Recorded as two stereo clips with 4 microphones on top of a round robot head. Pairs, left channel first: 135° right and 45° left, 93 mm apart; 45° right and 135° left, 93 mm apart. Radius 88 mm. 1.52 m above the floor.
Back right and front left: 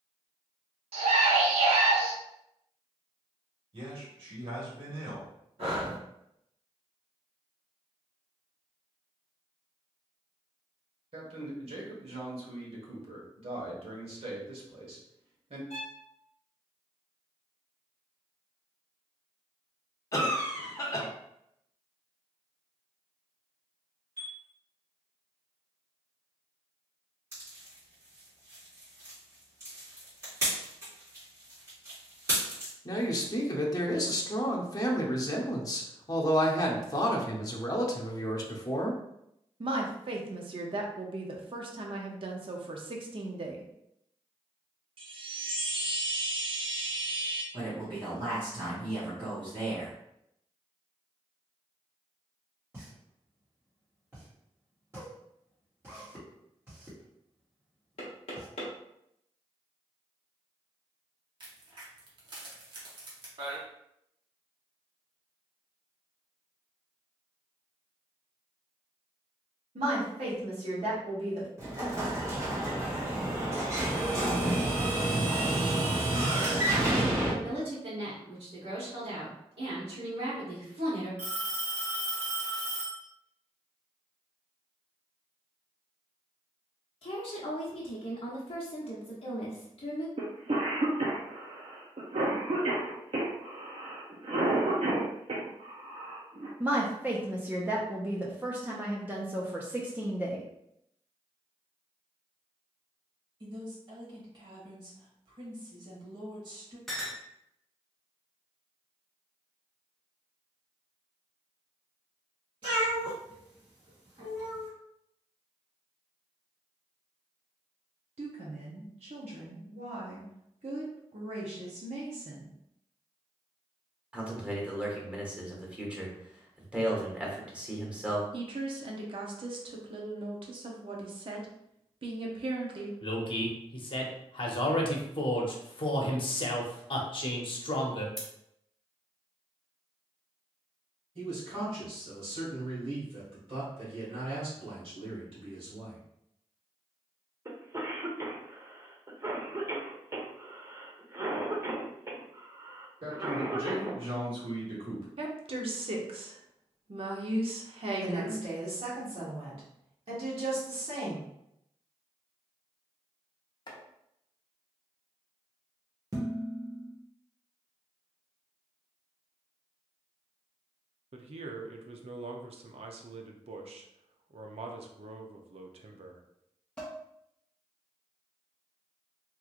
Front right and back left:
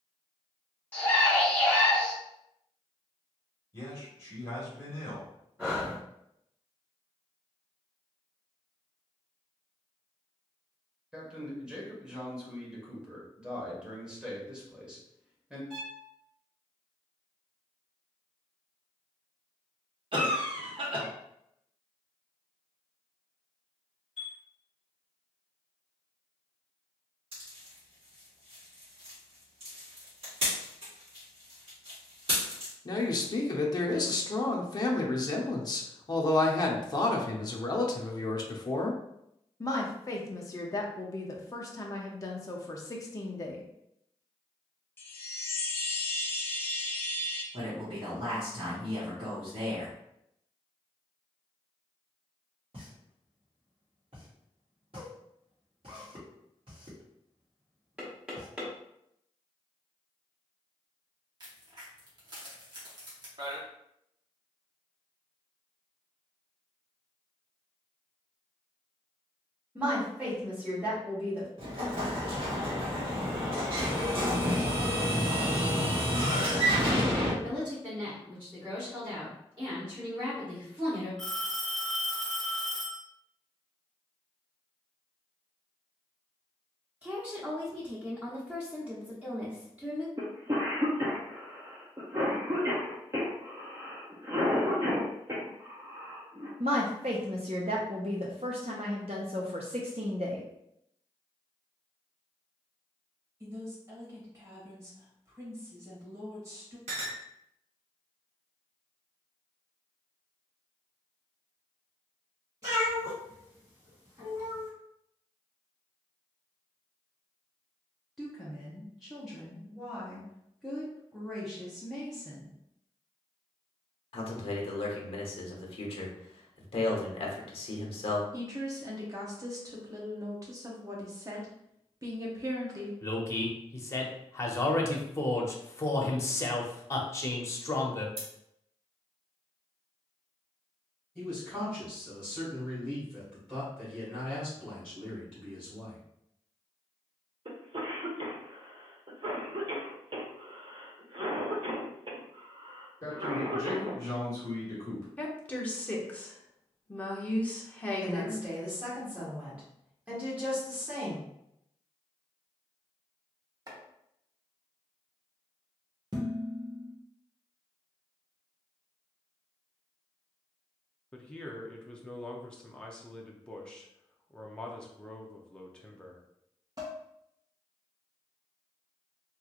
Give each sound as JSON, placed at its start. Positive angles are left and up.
{"t": 0.9, "sound": "a scream", "azimuth_deg": 30, "distance_m": 1.2}
{"t": 3.7, "sound": "a man speaking", "azimuth_deg": 15, "distance_m": 1.4}
{"t": 5.6, "sound": "breathing", "azimuth_deg": 60, "distance_m": 1.9}
{"t": 11.1, "sound": "a man speaking", "azimuth_deg": 55, "distance_m": 1.3}
{"t": 15.7, "sound": "a violin", "azimuth_deg": -130, "distance_m": 0.9}
{"t": 20.1, "sound": "a cough", "azimuth_deg": 165, "distance_m": 1.0}
{"t": 24.2, "sound": "a chime", "azimuth_deg": -5, "distance_m": 1.5}
{"t": 27.3, "sound": "a pop", "azimuth_deg": 105, "distance_m": 1.7}
{"t": 32.9, "sound": "a man speaking", "azimuth_deg": -85, "distance_m": 0.7}
{"t": 39.6, "sound": "a woman speaking", "azimuth_deg": 10, "distance_m": 0.6}
{"t": 45.0, "sound": "a chime", "azimuth_deg": 20, "distance_m": 0.6}
{"t": 47.5, "sound": "a man speaking", "azimuth_deg": 85, "distance_m": 1.3}
{"t": 52.7, "sound": "a pop", "azimuth_deg": 105, "distance_m": 1.5}
{"t": 58.0, "sound": "knocking", "azimuth_deg": -145, "distance_m": 1.0}
{"t": 61.4, "sound": "a crack", "azimuth_deg": 85, "distance_m": 1.0}
{"t": 63.4, "sound": "a man speaking", "azimuth_deg": 85, "distance_m": 0.6}
{"t": 69.8, "sound": "a woman speaking", "azimuth_deg": 60, "distance_m": 1.7}
{"t": 71.6, "sound": "an explosion", "azimuth_deg": 105, "distance_m": 1.1}
{"t": 77.4, "sound": "a woman speaking", "azimuth_deg": 55, "distance_m": 1.7}
{"t": 81.2, "sound": "a phone ringing", "azimuth_deg": 40, "distance_m": 0.7}
{"t": 87.0, "sound": "a woman speaking", "azimuth_deg": -145, "distance_m": 0.8}
{"t": 90.2, "sound": "a cough", "azimuth_deg": 75, "distance_m": 0.5}
{"t": 96.6, "sound": "a woman speaking", "azimuth_deg": 115, "distance_m": 0.5}
{"t": 103.4, "sound": "a woman speaking", "azimuth_deg": 75, "distance_m": 1.9}
{"t": 106.9, "sound": "a clink", "azimuth_deg": 140, "distance_m": 0.6}
{"t": 112.6, "sound": "a cat meowing", "azimuth_deg": 80, "distance_m": 1.9}
{"t": 118.2, "sound": "a woman speaking", "azimuth_deg": 45, "distance_m": 0.8}
{"t": 124.1, "sound": "a man speaking", "azimuth_deg": -30, "distance_m": 1.0}
{"t": 128.3, "sound": "a woman speaking", "azimuth_deg": 75, "distance_m": 0.7}
{"t": 133.0, "sound": "a man speaking", "azimuth_deg": -105, "distance_m": 0.8}
{"t": 138.2, "sound": "scissors", "azimuth_deg": 135, "distance_m": 1.4}
{"t": 141.2, "sound": "a man speaking", "azimuth_deg": 50, "distance_m": 1.7}
{"t": 147.4, "sound": "a cough", "azimuth_deg": 105, "distance_m": 1.0}
{"t": 153.0, "sound": "a man speaking", "azimuth_deg": 15, "distance_m": 1.3}
{"t": 155.2, "sound": "a woman speaking", "azimuth_deg": 30, "distance_m": 0.8}
{"t": 158.0, "sound": "a woman speaking", "azimuth_deg": 60, "distance_m": 1.5}
{"t": 163.7, "sound": "chopping", "azimuth_deg": -175, "distance_m": 1.0}
{"t": 166.1, "sound": "dishes clattering", "azimuth_deg": 90, "distance_m": 0.7}
{"t": 171.1, "sound": "a man speaking", "azimuth_deg": 35, "distance_m": 0.6}
{"t": 176.8, "sound": "dishes clattering", "azimuth_deg": 155, "distance_m": 0.7}